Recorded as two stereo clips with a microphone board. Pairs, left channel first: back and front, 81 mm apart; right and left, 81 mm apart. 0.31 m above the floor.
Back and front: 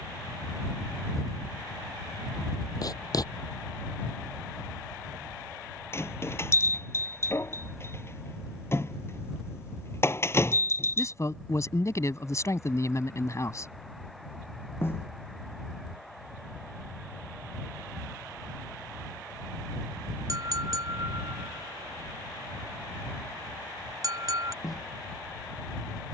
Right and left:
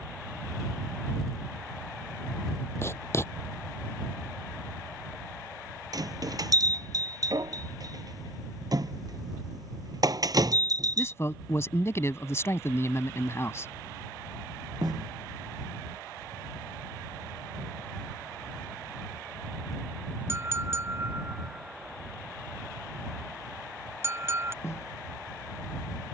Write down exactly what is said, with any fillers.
This vote was indicative of the strength of the amendment in the House.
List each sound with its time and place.
2.8 s writing: 145° right
5.9 s a bell: 125° left
11.0 s a man speaking: 140° right
14.8 s a snare drum: 120° left
20.3 s a clink: 35° left
24.6 s a snare drum: 145° right